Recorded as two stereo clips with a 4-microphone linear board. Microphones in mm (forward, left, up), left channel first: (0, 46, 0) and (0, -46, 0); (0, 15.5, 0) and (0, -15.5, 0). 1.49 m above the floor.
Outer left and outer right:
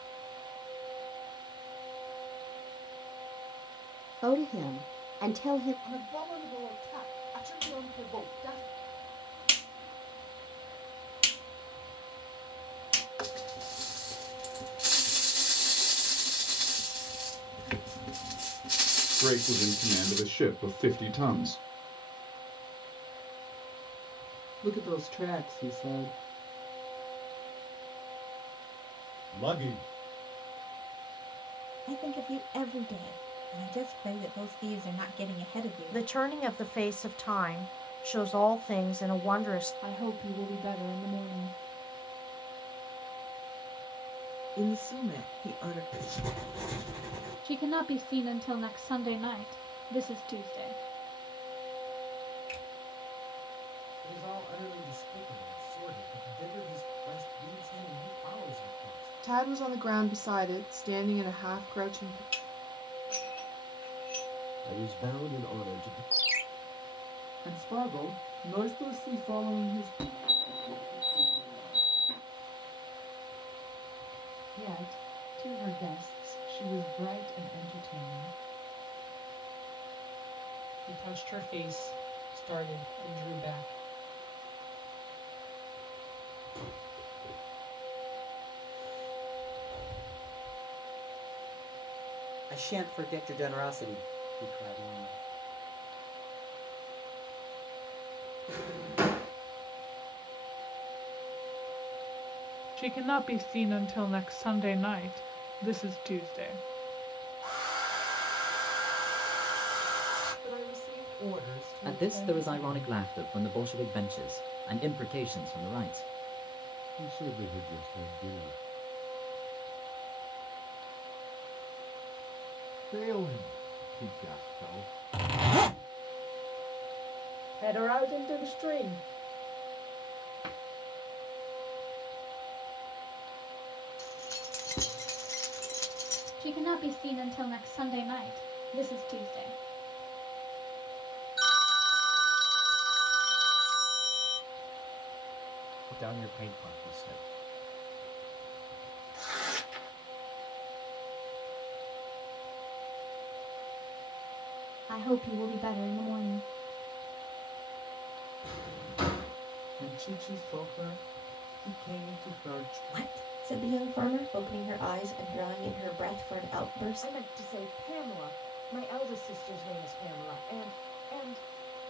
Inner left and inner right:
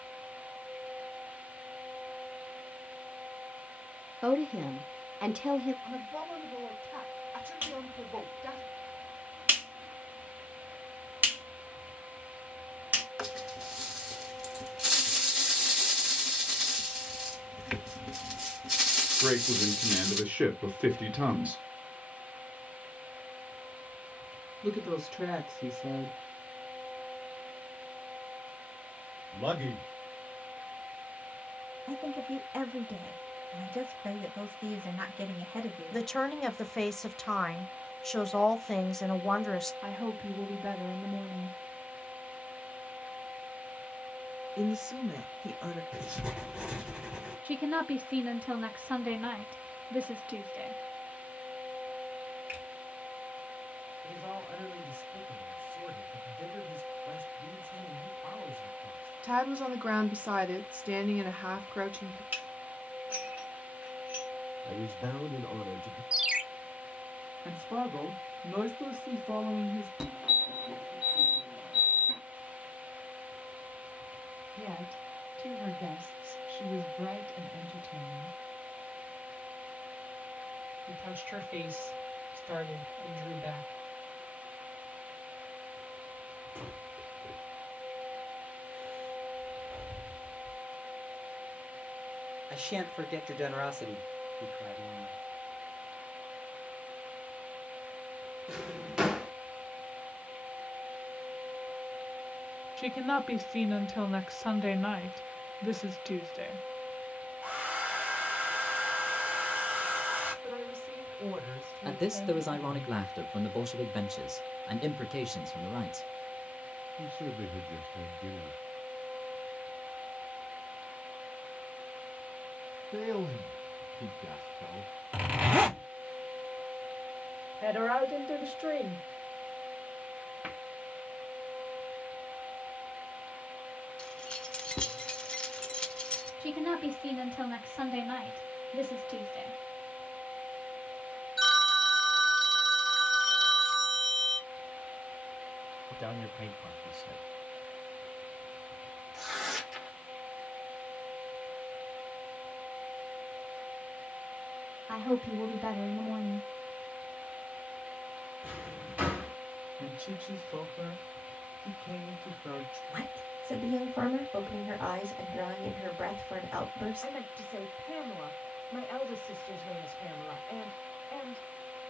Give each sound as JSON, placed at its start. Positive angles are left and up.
{"t": 4.2, "sound": "a woman speaking", "side_deg": -35, "distance_m": 0.7}
{"t": 5.8, "sound": "a woman speaking", "side_deg": -75, "distance_m": 1.7}
{"t": 7.6, "sound": "a clap", "side_deg": -75, "distance_m": 1.5}
{"t": 13.2, "sound": "a rattle", "side_deg": -10, "distance_m": 1.6}
{"t": 19.2, "sound": "a man speaking", "side_deg": -50, "distance_m": 1.0}
{"t": 24.6, "sound": "a woman speaking", "side_deg": -20, "distance_m": 1.2}
{"t": 29.3, "sound": "a man speaking", "side_deg": -60, "distance_m": 1.5}
{"t": 31.9, "sound": "a woman speaking", "side_deg": -85, "distance_m": 0.9}
{"t": 35.9, "sound": "a woman speaking", "side_deg": 10, "distance_m": 0.5}
{"t": 39.8, "sound": "a woman speaking", "side_deg": -70, "distance_m": 1.2}
{"t": 44.6, "sound": "a woman speaking", "side_deg": -20, "distance_m": 0.7}
{"t": 45.9, "sound": "writing", "side_deg": -30, "distance_m": 1.7}
{"t": 47.5, "sound": "a woman speaking", "side_deg": -50, "distance_m": 0.5}
{"t": 52.5, "sound": "a finger snap", "side_deg": -70, "distance_m": 1.7}
{"t": 54.0, "sound": "a man speaking", "side_deg": -75, "distance_m": 1.8}
{"t": 59.2, "sound": "a woman speaking", "side_deg": -45, "distance_m": 0.8}
{"t": 62.3, "sound": "dishes clattering", "side_deg": -65, "distance_m": 1.4}
{"t": 64.6, "sound": "a man speaking", "side_deg": -70, "distance_m": 1.4}
{"t": 66.1, "sound": "a ringtone", "side_deg": -25, "distance_m": 0.6}
{"t": 67.5, "sound": "a man speaking", "side_deg": -50, "distance_m": 0.8}
{"t": 70.0, "sound": "a fire alarm", "side_deg": -15, "distance_m": 0.8}
{"t": 74.6, "sound": "a woman speaking", "side_deg": -55, "distance_m": 1.2}
{"t": 80.9, "sound": "a woman speaking", "side_deg": -70, "distance_m": 1.5}
{"t": 86.5, "sound": "breathing", "side_deg": -70, "distance_m": 1.2}
{"t": 92.5, "sound": "a man speaking", "side_deg": -30, "distance_m": 1.0}
{"t": 98.5, "sound": "a drawer", "side_deg": -20, "distance_m": 0.7}
{"t": 102.8, "sound": "a woman speaking", "side_deg": -5, "distance_m": 0.5}
{"t": 107.4, "sound": "a hair dryer", "side_deg": -50, "distance_m": 1.6}
{"t": 110.4, "sound": "a woman speaking", "side_deg": -85, "distance_m": 1.8}
{"t": 111.8, "sound": "a man speaking", "side_deg": -15, "distance_m": 0.6}
{"t": 117.0, "sound": "a man speaking", "side_deg": -75, "distance_m": 0.5}
{"t": 122.9, "sound": "a man speaking", "side_deg": 15, "distance_m": 0.7}
{"t": 125.1, "sound": "a zipper", "side_deg": -60, "distance_m": 1.0}
{"t": 127.6, "sound": "a woman speaking", "side_deg": -40, "distance_m": 1.2}
{"t": 130.4, "sound": "a cupboard door", "side_deg": -45, "distance_m": 0.7}
{"t": 134.0, "sound": "keys jangling", "side_deg": 30, "distance_m": 0.5}
{"t": 136.4, "sound": "a woman speaking", "side_deg": -45, "distance_m": 1.6}
{"t": 141.4, "sound": "a phone ringing", "side_deg": 0, "distance_m": 0.6}
{"t": 145.9, "sound": "a man speaking", "side_deg": -35, "distance_m": 1.1}
{"t": 149.1, "sound": "tearing paper", "side_deg": -10, "distance_m": 0.9}
{"t": 154.9, "sound": "a woman speaking", "side_deg": -85, "distance_m": 1.9}
{"t": 158.4, "sound": "a drawer", "side_deg": -60, "distance_m": 1.9}
{"t": 159.8, "sound": "a man speaking", "side_deg": -45, "distance_m": 1.5}
{"t": 162.9, "sound": "a woman speaking", "side_deg": -80, "distance_m": 1.5}
{"t": 167.0, "sound": "a woman speaking", "side_deg": 40, "distance_m": 0.7}